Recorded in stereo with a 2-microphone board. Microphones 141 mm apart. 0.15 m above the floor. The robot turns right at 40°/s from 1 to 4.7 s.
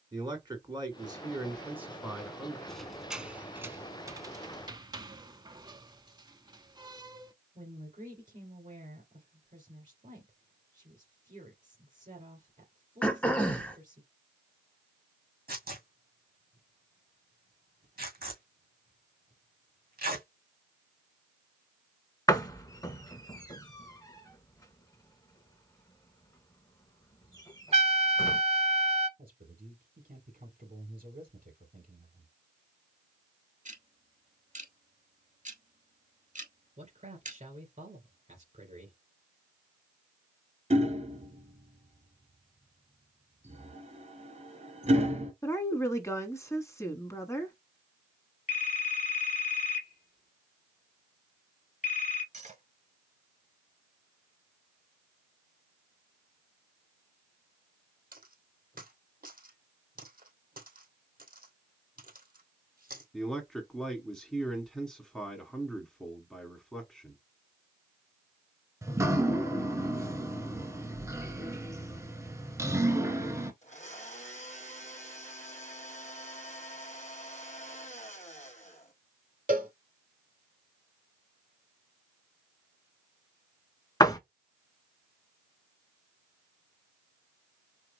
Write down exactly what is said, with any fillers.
The electric light was here intensified a hundredfold. When Marguerite became aware of her prisoner's flight, she was furious and set off at full speed to pursue. That's pretty deep. He can't be comfortable in his arithmetic for thinking of them. What craft shall we follow? Asked Pryderi. But are you really going so soon, brother? The electric light was here intensified a hundredfold by reflection.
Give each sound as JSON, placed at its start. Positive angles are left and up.
{"t": 0.1, "sound": "a man speaking", "azimuth_deg": -50, "distance_m": 1.6}
{"t": 2.7, "sound": "a squeak", "side_deg": 5, "distance_m": 0.5}
{"t": 7.5, "sound": "a woman speaking", "side_deg": -55, "distance_m": 2.0}
{"t": 13.0, "sound": "throat clearing", "side_deg": 10, "distance_m": 1.4}
{"t": 15.5, "sound": "tearing paper", "side_deg": -85, "distance_m": 2.0}
{"t": 22.3, "sound": "a door slam", "side_deg": 25, "distance_m": 1.0}
{"t": 27.7, "sound": "a trumpet", "side_deg": -45, "distance_m": 0.5}
{"t": 29.2, "sound": "a man speaking", "side_deg": -70, "distance_m": 3.0}
{"t": 33.6, "sound": "ticking", "side_deg": -55, "distance_m": 1.0}
{"t": 36.8, "sound": "a man speaking", "side_deg": -50, "distance_m": 2.5}
{"t": 40.7, "sound": "hammering", "side_deg": -50, "distance_m": 1.0}
{"t": 45.4, "sound": "a woman speaking", "side_deg": 20, "distance_m": 1.1}
{"t": 48.5, "sound": "a phone ringing", "side_deg": 50, "distance_m": 1.3}
{"t": 52.3, "sound": "cutlery clinking", "side_deg": -55, "distance_m": 1.5}
{"t": 58.1, "sound": "a dropped coin", "side_deg": -75, "distance_m": 2.0}
{"t": 63.1, "sound": "a man speaking", "side_deg": 0, "distance_m": 1.4}
{"t": 68.8, "sound": "dripping", "side_deg": -20, "distance_m": 1.2}
{"t": 73.6, "sound": "a blender", "side_deg": 55, "distance_m": 1.3}
{"t": 79.5, "sound": "a cowbell", "side_deg": -60, "distance_m": 1.7}
{"t": 84.0, "sound": "a door slam", "side_deg": 25, "distance_m": 0.7}